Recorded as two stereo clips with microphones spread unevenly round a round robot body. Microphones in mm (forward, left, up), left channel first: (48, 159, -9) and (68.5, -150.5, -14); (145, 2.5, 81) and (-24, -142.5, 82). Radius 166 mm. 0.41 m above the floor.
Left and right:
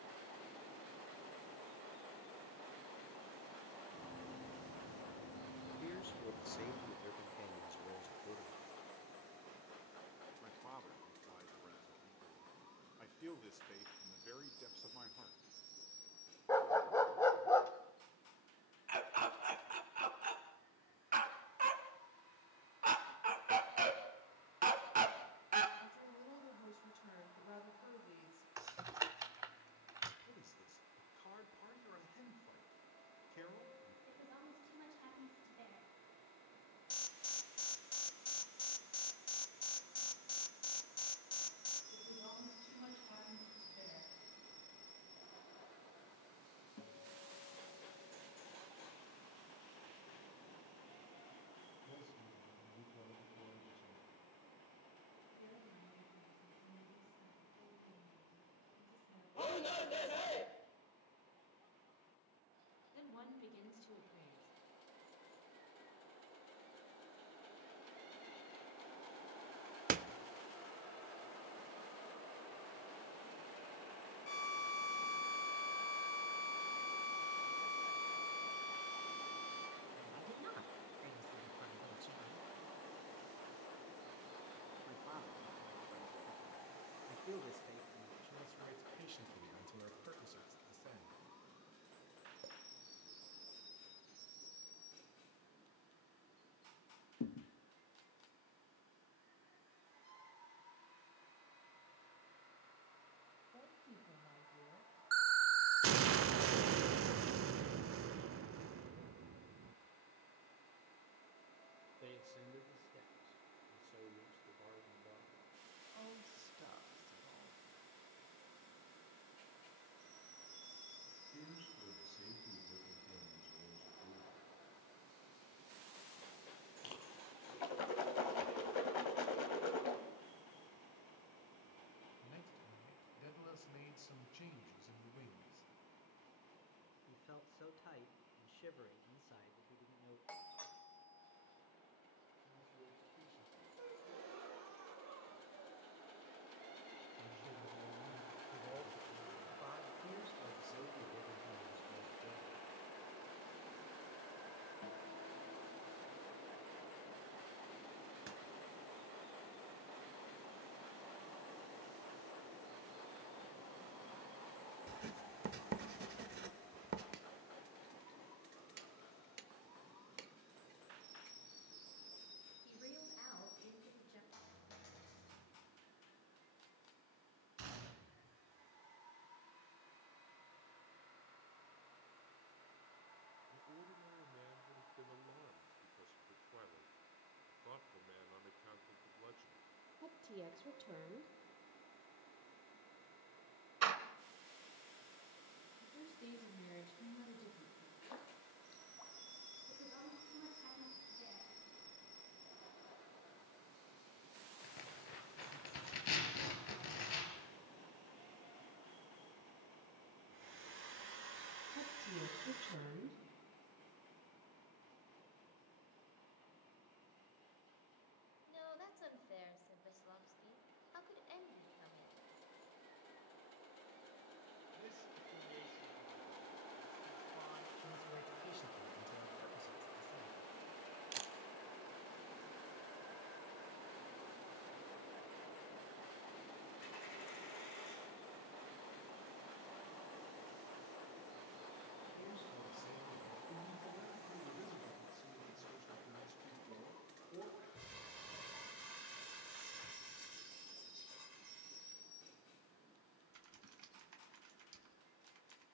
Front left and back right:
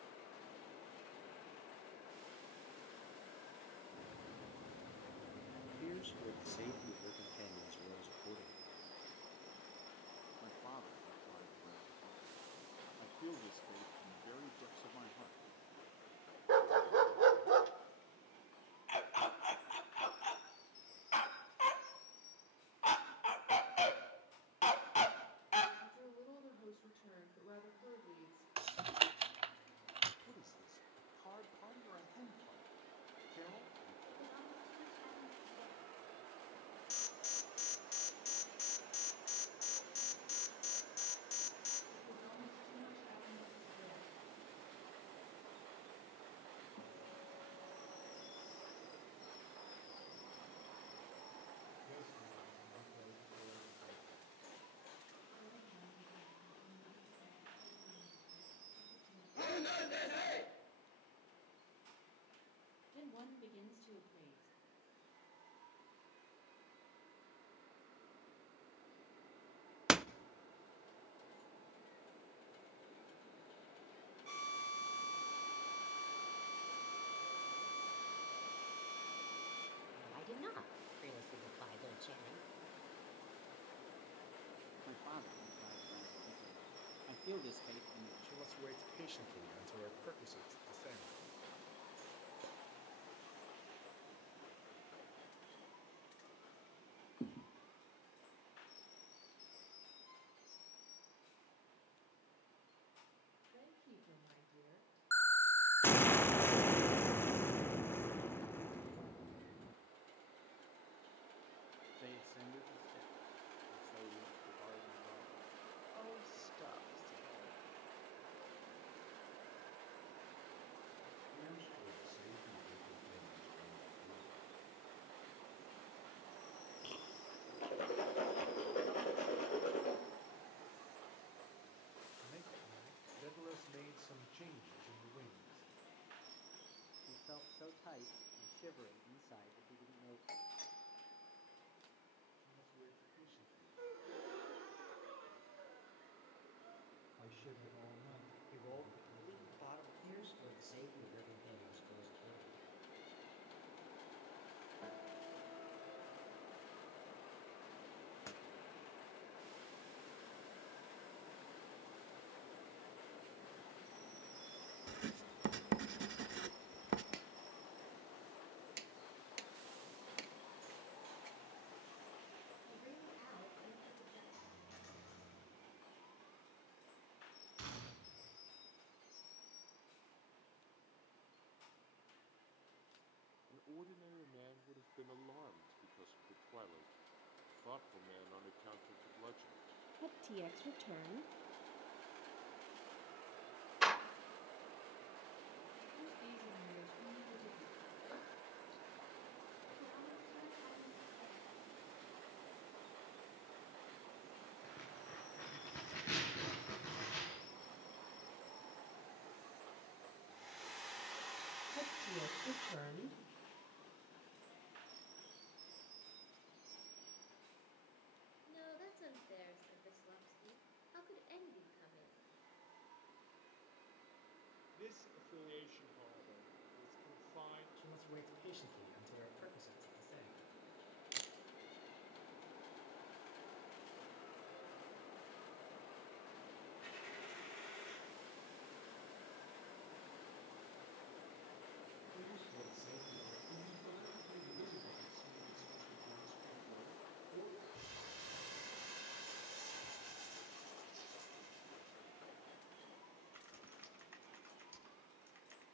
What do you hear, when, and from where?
3.9 s running footsteps: 120° left, 10 m; by 6.8 s 100° left, 8.5 m
5.8 s a man speaking: 60° left, 0.9 m
10.4 s a man speaking: 5° left, 0.8 m
16.5 s a dog barking: 175° left, 0.5 m
18.9 s a dog barking: 20° right, 1.8 m
25.8 s a woman speaking: 110° left, 1.9 m
28.6 s typing on a keyboard: 150° right, 0.5 m
30.3 s a man speaking: 105° left, 1.3 m
34.1 s a woman speaking: 130° right, 2.5 m
36.9 s an alarm: 20° left, 1.3 m
41.9 s a woman speaking: 100° left, 10 m
46.8 s a guitar: 50° left, 1.7 m
51.9 s a man speaking: 165° left, 2.5 m
55.3 s a woman speaking: 115° left, 5.5 m
59.4 s a shout: 30° left, 1.9 m
62.9 s a woman speaking: 95° left, 1.8 m
69.9 s a door slam: 55° right, 0.5 m
74.3 s a drill: 155° left, 8.5 m
80.0 s a woman speaking: 45° right, 2 m
84.9 s a man speaking: 150° right, 1.2 m
88.2 s a man speaking: 50° right, 2 m
92.4 s a clink: 135° right, 0.8 m
97.2 s a thud: 115° left, 0.6 m
100.0 s a violin: 160° left, 9 m
103.5 s a woman speaking: straight behind, 1.6 m
105.1 s an explosion: 40° right, 0.5 m
112.0 s a man speaking: 75° right, 1.1 m
115.9 s a woman speaking: 50° right, 2 m
121.3 s a man speaking: 165° left, 3.5 m
126.8 s a whoosh: 100° left, 2.5 m
132.2 s a man speaking: 135° left, 1.4 m
137.1 s a man speaking: 110° left, 1.0 m
140.3 s a doorbell: 10° left, 1.8 m
142.4 s a man speaking: 175° right, 7 m
143.8 s a gasp: 120° right, 1.1 m
147.2 s a man speaking: 75° right, 4 m
148.5 s a man speaking: 10° right, 2 m
150.0 s a man speaking: 170° right, 6 m
154.8 s a guitar: 135° left, 2 m
158.3 s a door slam: 35° right, 2.0 m
164.9 s writing: 140° right, 0.7 m
167.1 s chopping: 130° right, 0.6 m
172.7 s a woman speaking: 110° left, 5.5 m
174.3 s a dropped coin: 110° left, 7 m
177.6 s a gunshot: 120° right, 2 m
183.5 s a man speaking: 85° right, 1.0 m
190.0 s a woman speaking: 145° right, 0.8 m
193.8 s a door slam: 50° right, 1.4 m
195.8 s a woman speaking: 160° left, 5 m
198.0 s a splash: 130° left, 2.5 m
199.7 s a woman speaking: 140° right, 5 m
204.6 s tearing paper: 125° left, 3 m
210.3 s a hair dryer: 50° right, 1.9 m
211.8 s a woman speaking: 45° right, 3 m
218.5 s a woman speaking: 85° left, 1.7 m
224.7 s a man speaking: 85° right, 2 m
227.8 s a man speaking: 55° left, 2.5 m
231.1 s a camera shutter: 95° right, 1.2 m
236.8 s a dropped coin: 125° left, 8.5 m
242.1 s a man speaking: 110° left, 7.5 m
243.5 s a man speaking: 170° right, 7.5 m
247.7 s crumpling: 175° right, 7.5 m
253.3 s typing on a keyboard: 60° right, 2 m